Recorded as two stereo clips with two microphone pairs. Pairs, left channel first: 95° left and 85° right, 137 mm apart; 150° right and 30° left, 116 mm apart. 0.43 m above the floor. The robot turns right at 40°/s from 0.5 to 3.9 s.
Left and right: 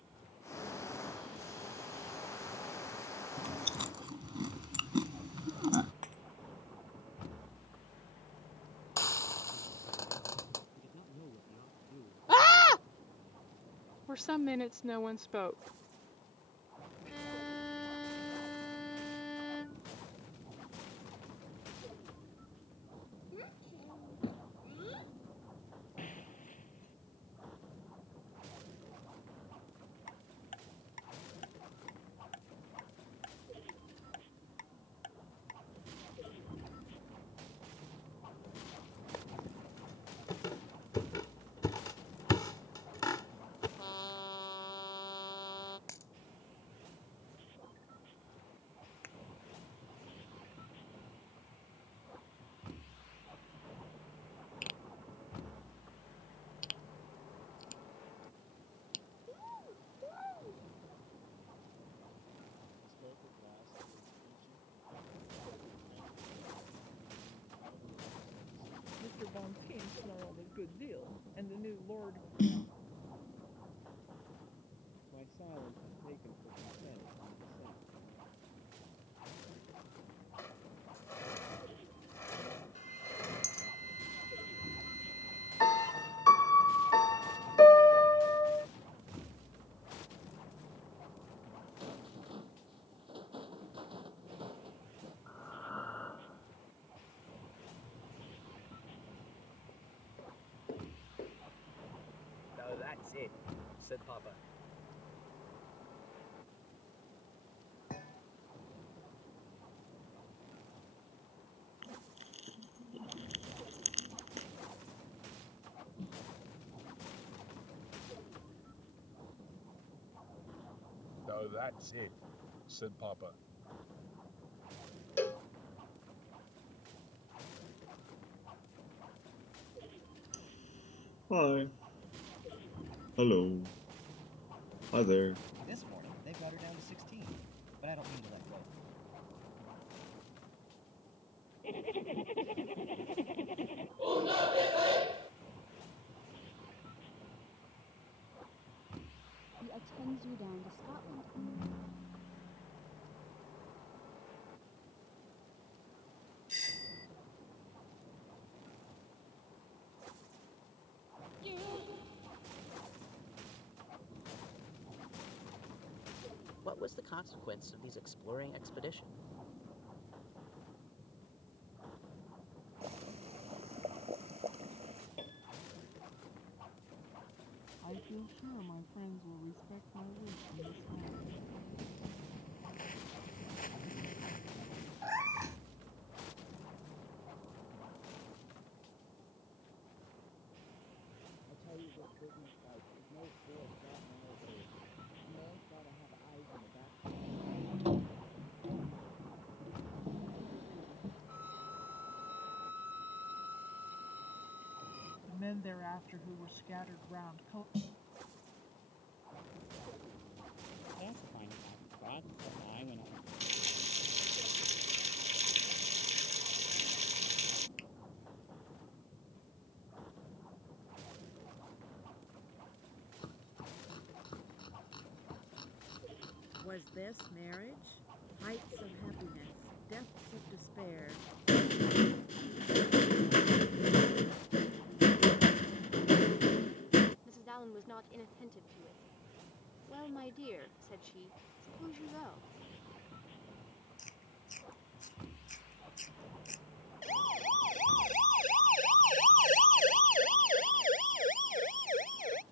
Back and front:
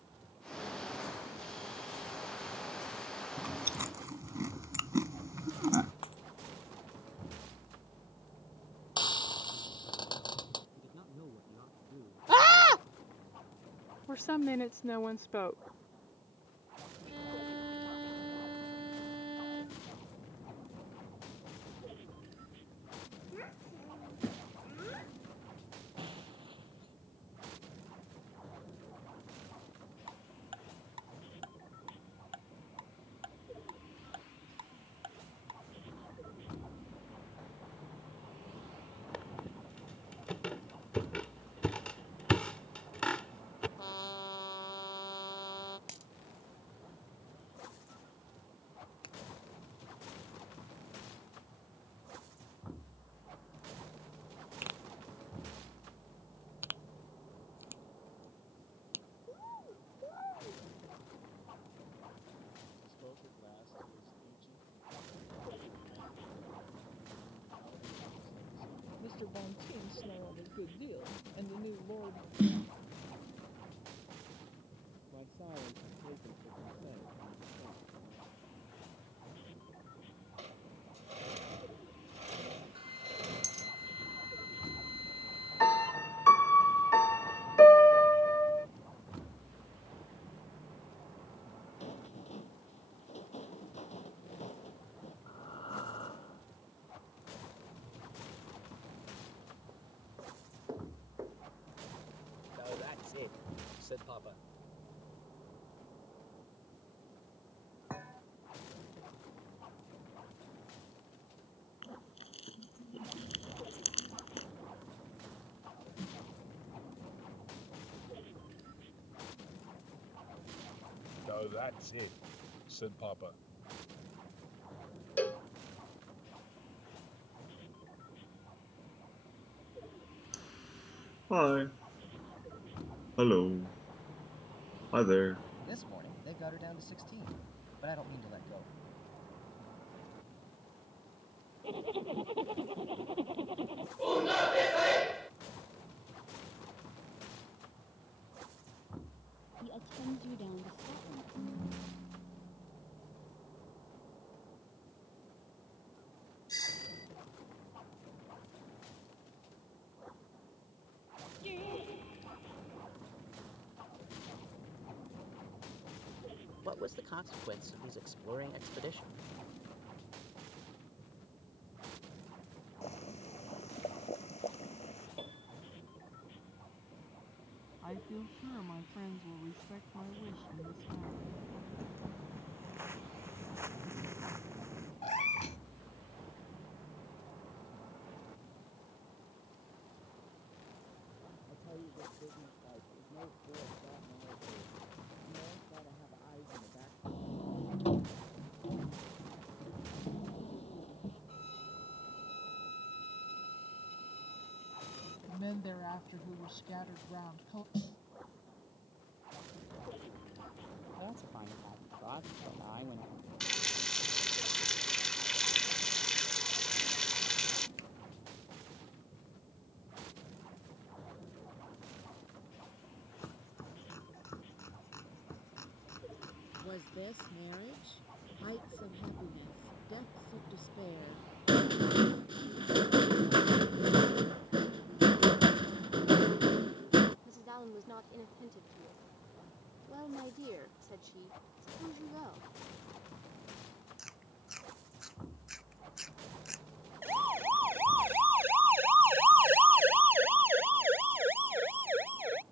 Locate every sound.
3.4 s chewing: 50° right; by 5.9 s 30° right
6.0 s breaking glass: 110° right
9.0 s frying: 165° left
10.8 s a man speaking: 75° left
12.3 s a scream: 60° left
14.1 s a woman speaking: 165° right
17.1 s a violin: 15° left
23.3 s a child speaking: 145° left
26.0 s breaking glass: 75° left
30.1 s ticking: 75° left
39.1 s a squeak: 140° left
43.8 s a trumpet: 155° left
45.9 s a dropped coin: 30° left
49.0 s a finger snap: 170° left
54.6 s a pop: 105° left
59.3 s a bird: straight behind
62.8 s a man speaking: 100° right
69.0 s a woman speaking: 170° left
72.4 s a snare drum: 110° left
75.1 s a man speaking: 70° left
80.4 s a sliding door: 25° left
82.8 s a flute: 65° left
85.6 s a piano: 150° left
91.8 s a rattle: 135° right
95.3 s breathing: 175° left
97.8 s footsteps: 25° left; by 103.4 s 100° left
102.6 s a man speaking: 25° left
107.9 s a thud: 105° left
111.8 s crushing: 120° right
116.0 s a snare drum: 140° left
121.3 s a man speaking: 130° right
125.2 s a cowbell: 150° left
130.3 s laughter: 120° left
135.7 s a man speaking: 105° right
141.6 s a zipper: 75° left
144.0 s a shout: 55° right
149.6 s a woman speaking: 150° right
151.4 s a ringtone: 155° left
156.5 s a doorbell: 95° right
161.4 s singing: 140° right
166.7 s a man speaking: 60° left
172.8 s boiling: 125° right
175.2 s a piano: 70° left
177.8 s a woman speaking: 125° left
181.0 s footsteps: 105° left; by 184.9 s 100° left
185.0 s a cat meowing: 150° right
191.5 s a woman speaking: 150° left
197.1 s a sliding door: 125° right
201.3 s a violin: 160° right
205.3 s a woman speaking: 165° left
207.7 s a snare drum: 110° right
211.0 s a man speaking: 90° left
213.4 s a running tap: 65° right
217.8 s a finger snap: 95° left
223.2 s chopping: 145° left
226.6 s a woman speaking: 170° left
231.5 s a rattle: 75° left
237.2 s a woman speaking: 20° left
244.0 s chewing: 120° left
247.0 s a siren: 105° left